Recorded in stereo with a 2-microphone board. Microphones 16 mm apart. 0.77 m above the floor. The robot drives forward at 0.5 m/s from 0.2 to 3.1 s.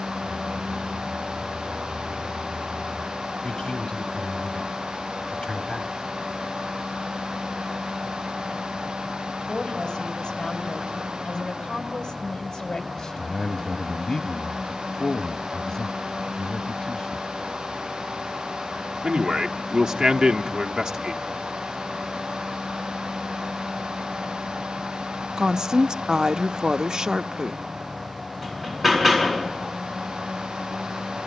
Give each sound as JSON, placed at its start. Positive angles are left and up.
{"t": 3.4, "sound": "a man speaking", "side_deg": 45, "distance_m": 2.5}
{"t": 9.5, "sound": "a woman speaking", "side_deg": 35, "distance_m": 3.5}
{"t": 13.0, "sound": "a man speaking", "side_deg": 45, "distance_m": 0.6}
{"t": 19.0, "sound": "a man speaking", "side_deg": -65, "distance_m": 1.2}
{"t": 25.4, "sound": "a woman speaking", "side_deg": -50, "distance_m": 0.5}
{"t": 28.4, "sound": "hammering", "side_deg": -15, "distance_m": 5.5}